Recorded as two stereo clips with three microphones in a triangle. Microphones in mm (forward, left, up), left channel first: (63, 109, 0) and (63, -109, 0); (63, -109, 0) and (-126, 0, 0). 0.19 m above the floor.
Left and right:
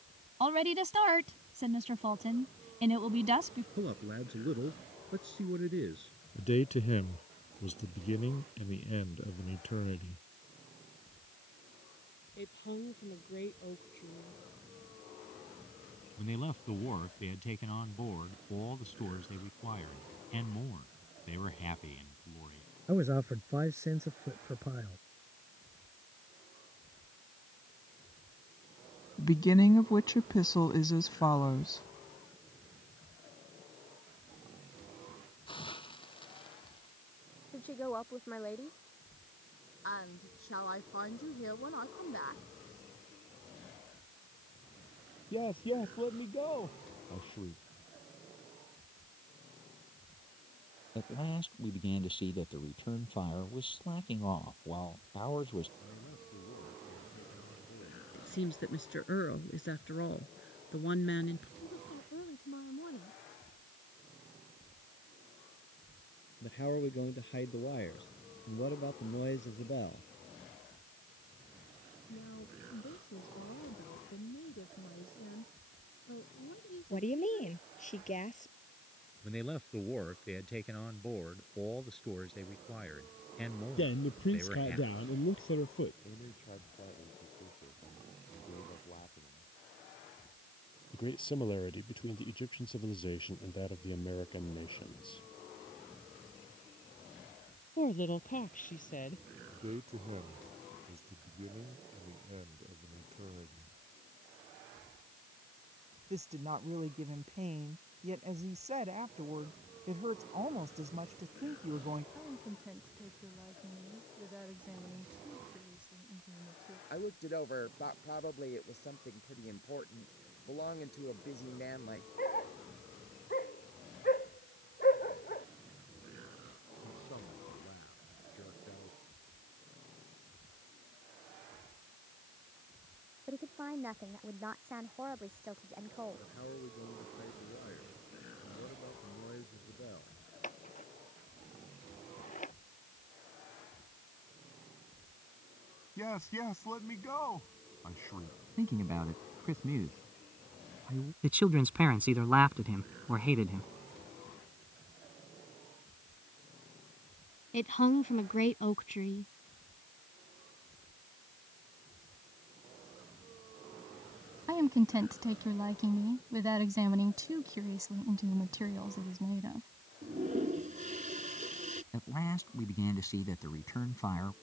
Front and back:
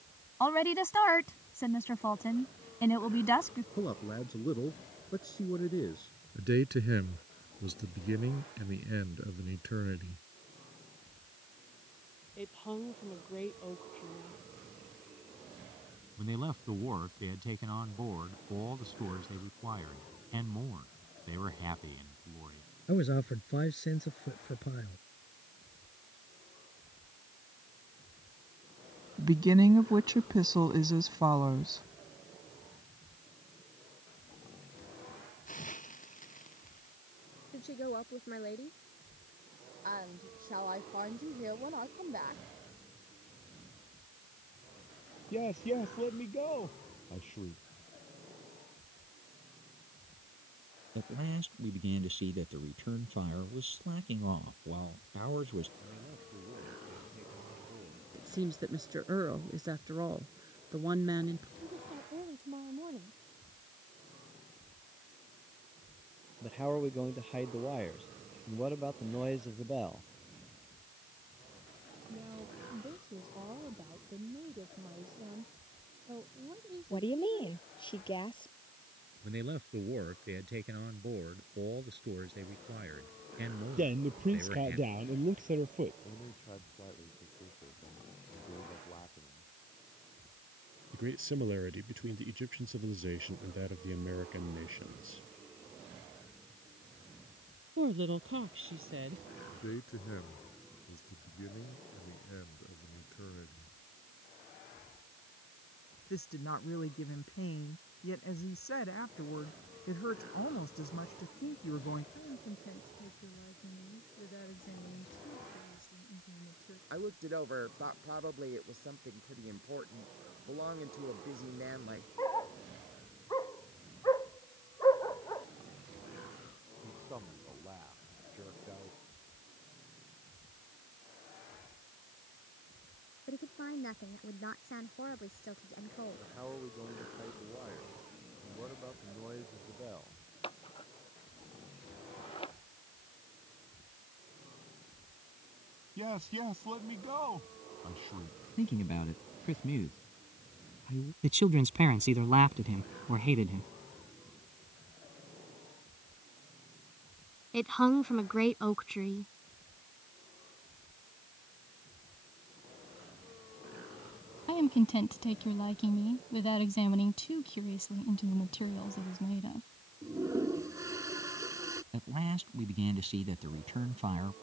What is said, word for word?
All ready to start, said Mister Fulton, and it will be dusk before... Pull up, lads, a little. Let's see what it is. A day to him was the beginning and the end of an eternity. It hung from a great oak tree. When they left the wharf, they had taken on board all the stores they required, and more. They were happy and glorious. I was offered five cents a foot for pile. The beginning of which epistle is as follows. Did she go up with my lady? And shall I find you here when I come back? Yes, yes, let me go, I shrieked. At last we began to see that the return fire was slacking off while ours was... It seems that Mister Earl is, after all, the one man in... We will start early tomorrow morning. But how are we going to hide the wires? And what about the noise of the bell? Now, this is all about the native mice and... Uh, what is... What do you mean? She gasped. When they left the wharf, they had taken on board all the stores they required, and more. Then the prince got down and looked at her foot. Amy tried slightly to kiss her, and gave up laughing. The great similarity between the Egyptian civilization and that of the American nations. Poor little cock, she said. The day to him was the beginning and the end of an eternity. This did not really give him pain, yet as he said afterward, it hurts almost as much to think you are going... I am content to take your life and me without examining too seriously into your nature. I looked it over, thought probably it was something pretty important, belonging to a busy man like... Someone laughed, jerked out. But he could find nothing that would not sound horribly stilted and cold. But how are we going to hide the wires? And what about the noise of the bell? Yes, yes, let me go! I shrieked. Thinking about it, Frith mused. I... The children's parents either laughed at him or hated him. It hung from a great oak tree. I am content to take your liking me without examining too curiously into the materials it is made of. At last we began to see that the return fire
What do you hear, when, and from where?
0.4 s a woman speaking: 100° right
3.8 s a man speaking: 100° right
6.3 s a man speaking: 140° left
12.4 s a woman speaking: 55° left
16.2 s a man speaking: 100° left
22.9 s a man speaking: 15° right
29.2 s a woman speaking: 120° left
35.5 s a hiss: 25° left
37.5 s a woman speaking: 10° left
39.8 s a woman speaking: 100° left
45.3 s a man speaking: 25° left
51.0 s a man speaking: 155° left
55.8 s a man speaking: 100° left
58.1 s a woman speaking: 80° left
61.6 s a woman speaking: 90° left
66.4 s a man speaking: 60° left
72.1 s a woman speaking: 80° left
76.9 s a woman speaking: 35° left
79.2 s a man speaking: straight behind
83.8 s a man speaking: 100° left
86.0 s a man speaking: 35° left
90.9 s a man speaking: 155° left
97.8 s a woman speaking: 140° left
99.5 s a man speaking: 30° right
106.1 s a woman speaking: 30° right
112.2 s a woman speaking: 5° right
116.9 s a woman speaking: 130° left
122.2 s a dog barking: 45° left
126.8 s a man speaking: 70° left
133.3 s a woman speaking: 10° right
136.2 s a man speaking: 65° left
140.4 s scissors: 35° left
146.0 s a man speaking: 150° left
148.6 s a man speaking: 20° right
151.2 s a man speaking: 170° right
157.5 s a woman speaking: 60° left
164.5 s a woman speaking: 35° right
170.0 s a toilet flushing: 135° right
171.9 s a man speaking: 150° left